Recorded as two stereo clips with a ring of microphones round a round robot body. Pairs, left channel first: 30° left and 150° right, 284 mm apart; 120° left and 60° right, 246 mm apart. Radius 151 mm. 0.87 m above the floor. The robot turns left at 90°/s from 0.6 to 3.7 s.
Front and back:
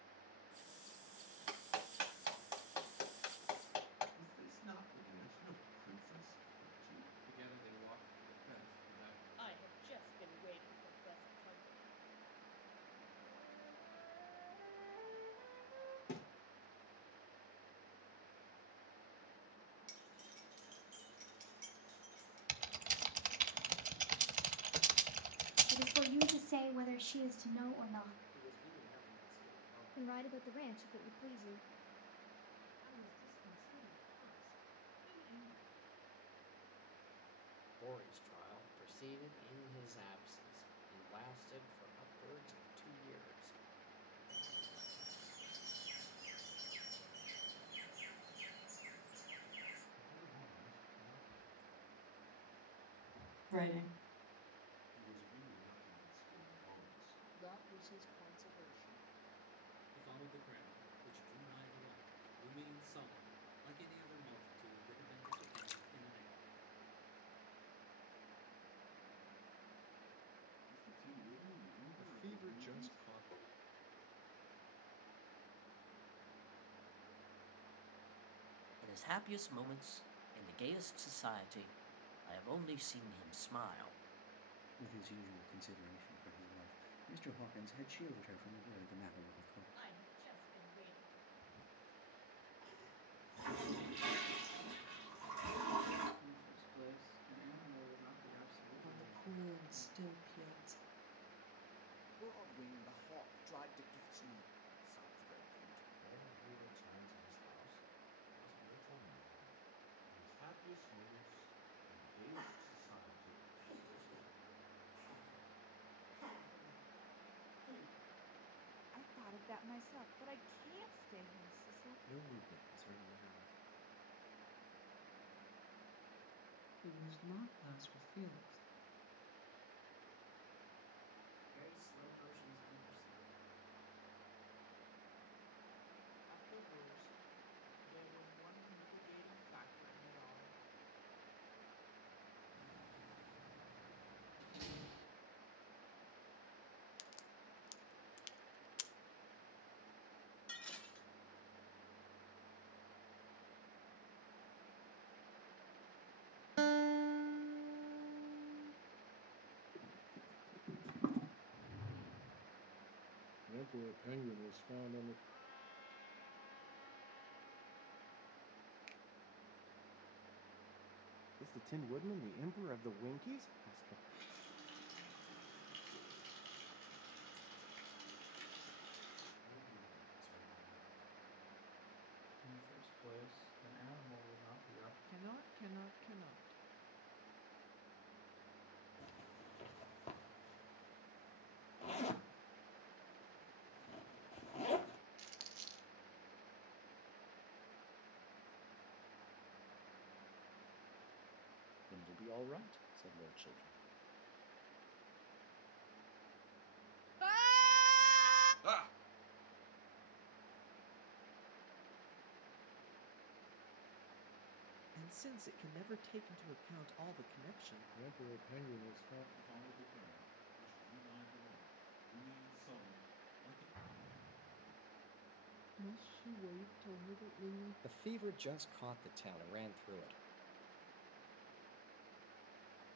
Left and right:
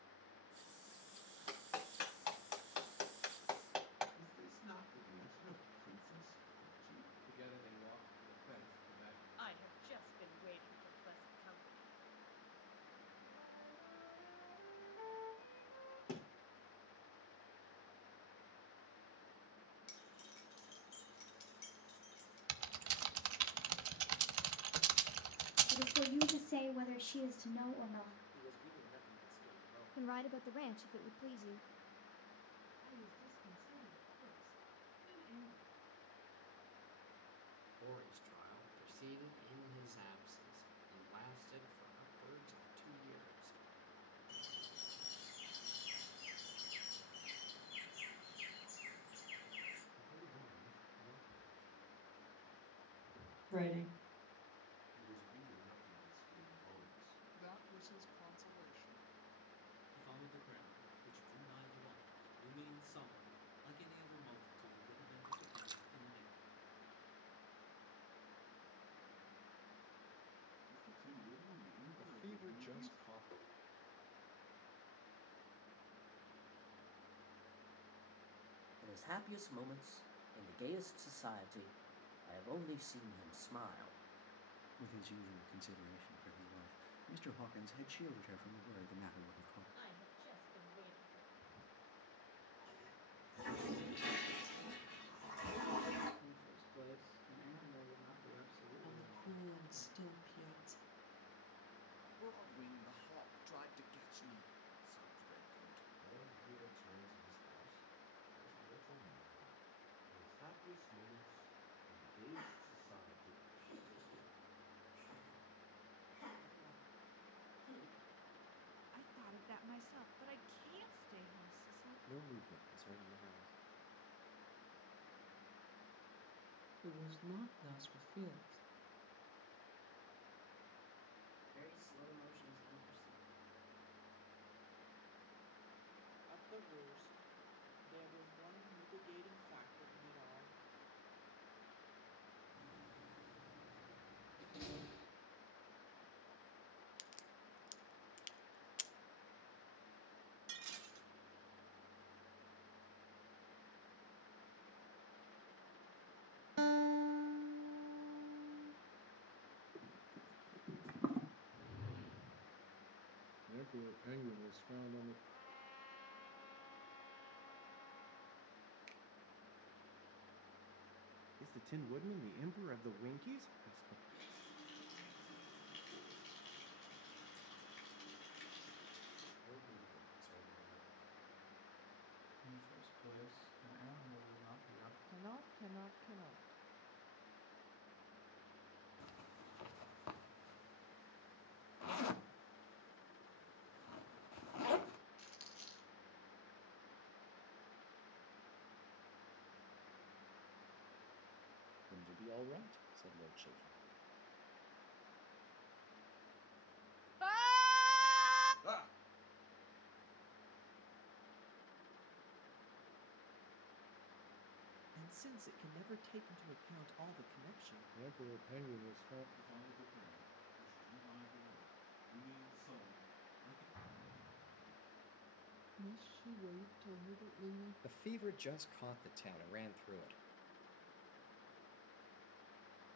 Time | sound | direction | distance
1.5 | a clap | 130° right | 2.5 m
4.2 | a man speaking | 160° left | 6 m
7.3 | a man speaking | 170° left | 2 m
9.4 | a woman speaking | 100° left | 1.5 m
13.2 | a flute | 160° left | 4 m
16.1 | a thud | 85° left | 3 m
19.9 | keys jangling | 145° left | 3 m
22.5 | typing on a keyboard | 85° right | 0.8 m
25.7 | a woman speaking | straight behind | 2.5 m
28.3 | a man speaking | 80° left | 3.5 m
30.0 | a woman speaking | 90° left | 0.5 m
32.8 | a woman speaking | 175° right | 8 m
37.8 | a man speaking | 40° right | 1.5 m
44.3 | a bird | 130° left | 1.4 m
50.0 | a man speaking | 175° left | 9.5 m
51.3 | writing | 165° right | 3.5 m
55.0 | a man speaking | 140° left | 5.5 m
57.4 | a woman speaking | 105° left | 1.3 m
60.0 | a man speaking | 155° left | 2 m
65.2 | a splash | 15° left | 0.6 m
70.7 | a man speaking | straight behind | 9 m
72.0 | a man speaking | 155° right | 1.1 m
73.3 | tapping | 85° left | 2 m
78.8 | a man speaking | 140° right | 1.0 m
84.8 | a man speaking | 90° left | 1.5 m
89.8 | a woman speaking | 170° right | 6.5 m
91.4 | a toilet flushing | straight behind | 6 m
96.2 | a man speaking | 165° left | 8 m
98.8 | a woman speaking | 155° left | 1.2 m
102.2 | a man speaking | 110° left | 1.5 m
106.0 | a man speaking | 175° left | 4 m
110.1 | a man speaking | 160° right | 1.9 m
112.3 | laughter | 130° left | 5 m
118.9 | a woman speaking | 70° right | 0.7 m
122.1 | a man speaking | 55° left | 1.0 m
126.8 | a woman speaking | 10° left | 1.6 m
131.5 | a man speaking | 170° left | 9.5 m
136.3 | a woman speaking | 5° left | 2.0 m
142.6 | a door slam | 165° left | 9 m
147.0 | a crack | 60° left | 0.7 m
150.5 | dishes clattering | 55° right | 1.0 m
156.6 | a guitar | 100° right | 0.5 m
159.8 | footsteps | 5° left | 0.9 m
161.5 | a whoosh | 110° left | 4.5 m
163.5 | a man speaking | 90° right | 0.7 m
165.3 | a trumpet | 60° left | 4 m
168.9 | a finger snap | 100° right | 0.6 m
171.4 | a man speaking | 75° right | 0.5 m
174.1 | a running tap | 175° left | 5.5 m
179.4 | a man speaking | 65° left | 4 m
182.4 | a man speaking | 125° left | 3.5 m
185.1 | a woman speaking | 125° right | 1.0 m
189.0 | a zipper | 100° left | 1.4 m
195.2 | crumpling | 170° right | 1.6 m
201.9 | a man speaking | 65° right | 1.0 m
207.2 | a shout | 145° right | 0.5 m
208.6 | a shout | 160° right | 0.6 m
214.9 | a man speaking | 100° right | 0.5 m
217.9 | a man speaking | 15° right | 0.6 m
219.3 | a man speaking | 140° left | 5 m
223.7 | an explosion | 155° left | 8 m
225.8 | a woman speaking | 75° right | 0.9 m
227.8 | a man speaking | 150° left | 0.6 m